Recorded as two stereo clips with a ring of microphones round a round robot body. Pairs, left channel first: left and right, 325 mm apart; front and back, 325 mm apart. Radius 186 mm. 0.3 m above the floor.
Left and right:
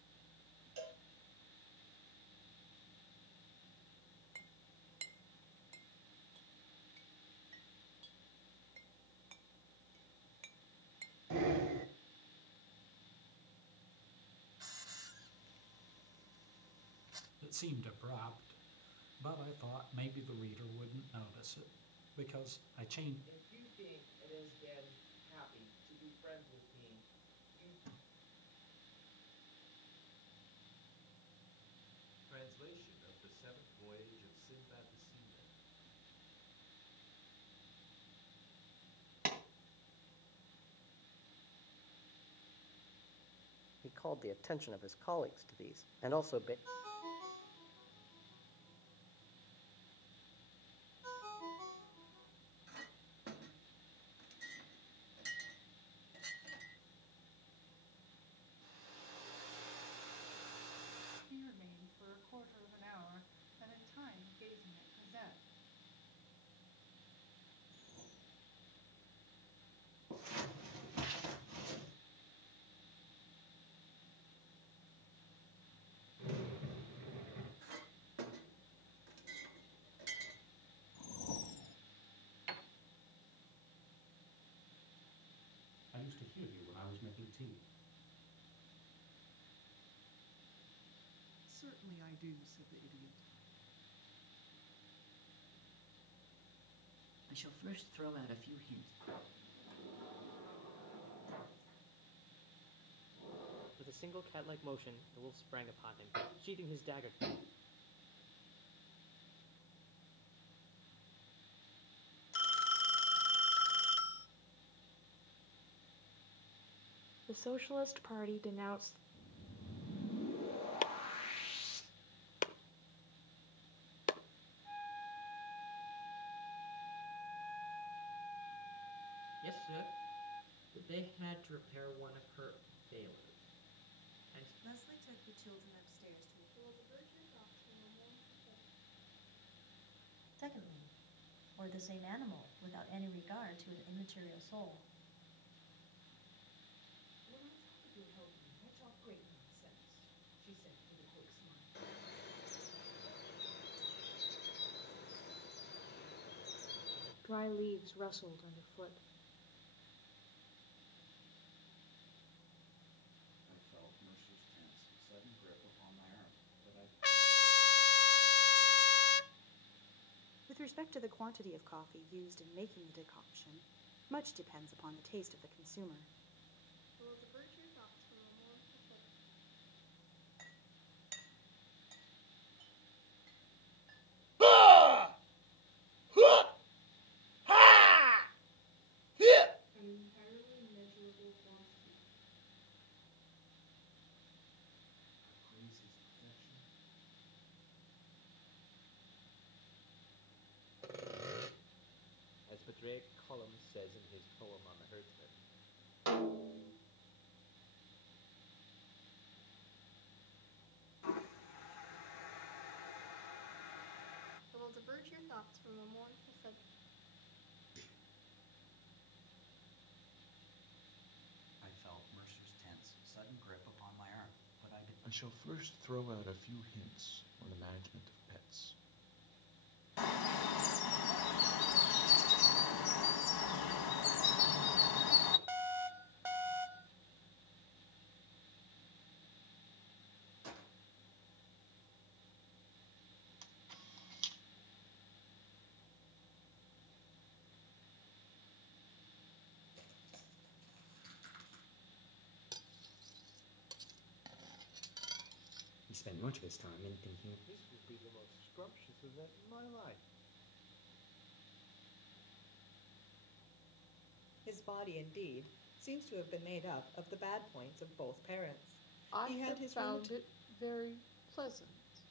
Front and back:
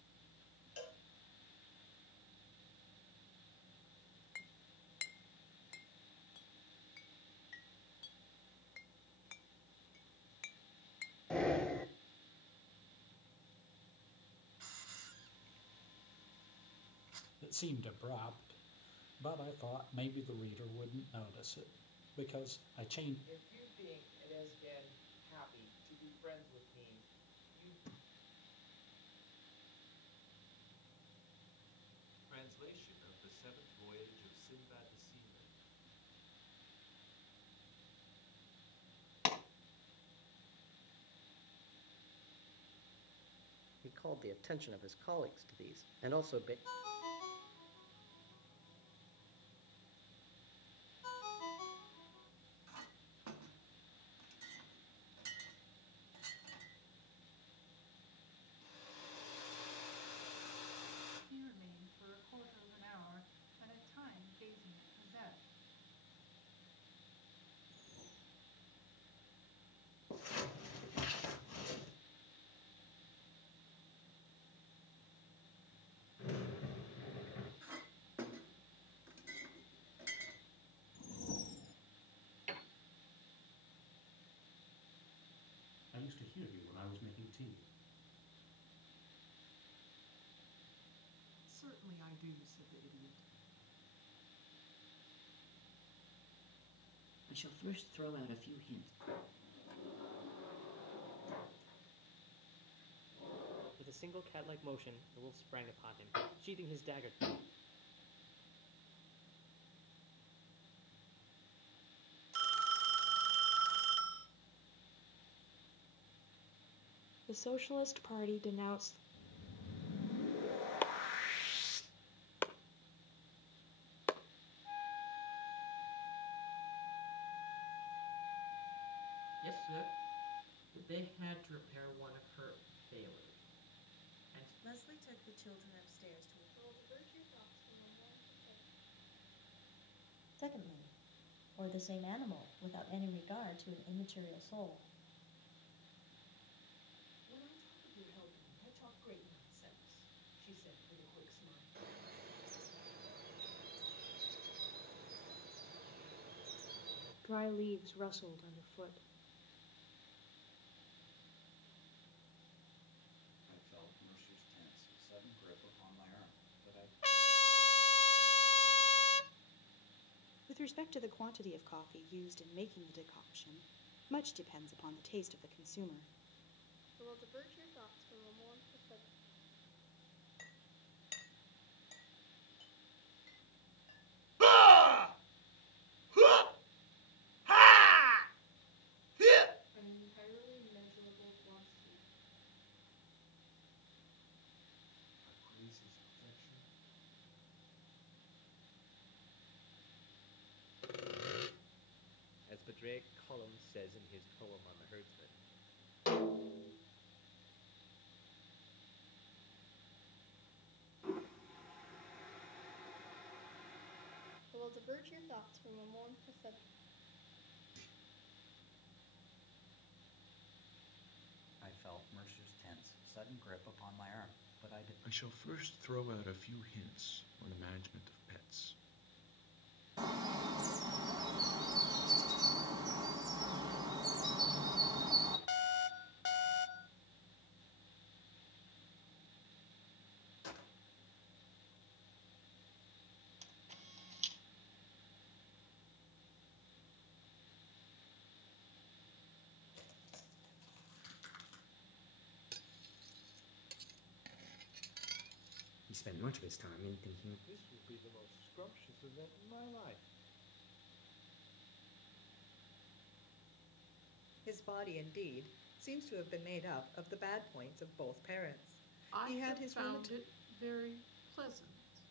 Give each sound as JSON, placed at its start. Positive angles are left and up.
{"t": 0.8, "sound": "a cowbell", "azimuth_deg": -45, "distance_m": 4.5}
{"t": 4.3, "sound": "a clink", "azimuth_deg": -35, "distance_m": 0.5}
{"t": 11.3, "sound": "breathing", "azimuth_deg": -85, "distance_m": 1.7}
{"t": 14.6, "sound": "a hiss", "azimuth_deg": -165, "distance_m": 2.0}
{"t": 17.4, "sound": "a man speaking", "azimuth_deg": -70, "distance_m": 1.7}
{"t": 23.3, "sound": "a woman speaking", "azimuth_deg": -20, "distance_m": 8.0}
{"t": 27.9, "sound": "a thud", "azimuth_deg": -70, "distance_m": 4.0}
{"t": 32.3, "sound": "a man speaking", "azimuth_deg": -10, "distance_m": 4.5}
{"t": 39.2, "sound": "a clap", "azimuth_deg": -25, "distance_m": 2.5}
{"t": 43.8, "sound": "a man speaking", "azimuth_deg": 165, "distance_m": 0.9}
{"t": 46.6, "sound": "a ringtone", "azimuth_deg": -5, "distance_m": 1.9}
{"t": 52.7, "sound": "a clink", "azimuth_deg": -145, "distance_m": 1.9}
{"t": 58.6, "sound": "a hair dryer", "azimuth_deg": -35, "distance_m": 6.5}
{"t": 61.3, "sound": "a woman speaking", "azimuth_deg": -145, "distance_m": 2.5}
{"t": 67.7, "sound": "a whoosh", "azimuth_deg": -40, "distance_m": 8.5}
{"t": 70.1, "sound": "scissors", "azimuth_deg": -45, "distance_m": 7.5}
{"t": 76.2, "sound": "a crack", "azimuth_deg": -45, "distance_m": 6.0}
{"t": 77.6, "sound": "a clink", "azimuth_deg": -95, "distance_m": 3.5}
{"t": 81.0, "sound": "a whoosh", "azimuth_deg": 60, "distance_m": 1.3}
{"t": 82.5, "sound": "a piano", "azimuth_deg": -110, "distance_m": 2.5}
{"t": 85.9, "sound": "a man speaking", "azimuth_deg": -50, "distance_m": 7.5}
{"t": 91.5, "sound": "a woman speaking", "azimuth_deg": -145, "distance_m": 3.0}
{"t": 97.3, "sound": "a man speaking", "azimuth_deg": -70, "distance_m": 4.0}
{"t": 99.0, "sound": "a sliding door", "azimuth_deg": -40, "distance_m": 9.5}
{"t": 103.8, "sound": "a man speaking", "azimuth_deg": -140, "distance_m": 1.0}
{"t": 106.1, "sound": "tapping", "azimuth_deg": -40, "distance_m": 2.5}
{"t": 112.3, "sound": "a phone ringing", "azimuth_deg": 135, "distance_m": 1.5}
{"t": 117.3, "sound": "a woman speaking", "azimuth_deg": -15, "distance_m": 1.0}
{"t": 119.1, "sound": "a whoosh", "azimuth_deg": 15, "distance_m": 1.9}
{"t": 120.8, "sound": "chopping", "azimuth_deg": 75, "distance_m": 0.7}
{"t": 124.7, "sound": "a flute", "azimuth_deg": 0, "distance_m": 0.8}
{"t": 129.4, "sound": "a man speaking", "azimuth_deg": -135, "distance_m": 3.0}
{"t": 134.6, "sound": "a woman speaking", "azimuth_deg": -50, "distance_m": 2.5}
{"t": 136.6, "sound": "a woman speaking", "azimuth_deg": -20, "distance_m": 9.0}
{"t": 140.4, "sound": "a woman speaking", "azimuth_deg": -70, "distance_m": 2.5}
{"t": 147.3, "sound": "a woman speaking", "azimuth_deg": -20, "distance_m": 8.5}
{"t": 151.8, "sound": "a bird", "azimuth_deg": 135, "distance_m": 1.2}
{"t": 157.2, "sound": "a woman speaking", "azimuth_deg": 40, "distance_m": 1.1}
{"t": 163.5, "sound": "a man speaking", "azimuth_deg": -30, "distance_m": 7.5}
{"t": 167.0, "sound": "a trumpet", "azimuth_deg": 60, "distance_m": 0.5}
{"t": 170.5, "sound": "a woman speaking", "azimuth_deg": -20, "distance_m": 0.9}
{"t": 177.0, "sound": "a woman speaking", "azimuth_deg": -90, "distance_m": 1.7}
{"t": 180.4, "sound": "a clink", "azimuth_deg": -70, "distance_m": 5.0}
{"t": 184.4, "sound": "a scream", "azimuth_deg": -160, "distance_m": 1.6}
{"t": 189.7, "sound": "a woman speaking", "azimuth_deg": -20, "distance_m": 8.5}
{"t": 195.2, "sound": "a man speaking", "azimuth_deg": -35, "distance_m": 9.0}
{"t": 200.8, "sound": "sawing", "azimuth_deg": -15, "distance_m": 1.6}
{"t": 202.5, "sound": "a man speaking", "azimuth_deg": 30, "distance_m": 1.1}
{"t": 206.1, "sound": "a snare drum", "azimuth_deg": -65, "distance_m": 5.0}
{"t": 211.0, "sound": "a toilet flushing", "azimuth_deg": 90, "distance_m": 1.1}
{"t": 214.5, "sound": "a woman speaking", "azimuth_deg": -115, "distance_m": 2.0}
{"t": 217.8, "sound": "a clunk", "azimuth_deg": -145, "distance_m": 2.0}
{"t": 221.6, "sound": "a man speaking", "azimuth_deg": -85, "distance_m": 2.5}
{"t": 225.0, "sound": "a man speaking", "azimuth_deg": -20, "distance_m": 1.5}
{"t": 230.0, "sound": "a bird", "azimuth_deg": 100, "distance_m": 1.5}
{"t": 235.5, "sound": "an alarm", "azimuth_deg": -10, "distance_m": 0.8}
{"t": 240.4, "sound": "a gunshot", "azimuth_deg": -45, "distance_m": 9.0}
{"t": 243.4, "sound": "a camera shutter", "azimuth_deg": -110, "distance_m": 3.0}
{"t": 249.8, "sound": "tearing paper", "azimuth_deg": -25, "distance_m": 5.0}
{"t": 252.5, "sound": "cutlery clinking", "azimuth_deg": -155, "distance_m": 0.7}
{"t": 255.9, "sound": "a man speaking", "azimuth_deg": 30, "distance_m": 1.1}
{"t": 257.5, "sound": "a man speaking", "azimuth_deg": 40, "distance_m": 1.4}
{"t": 264.5, "sound": "a woman speaking", "azimuth_deg": 35, "distance_m": 1.4}
{"t": 269.1, "sound": "a woman speaking", "azimuth_deg": 165, "distance_m": 1.7}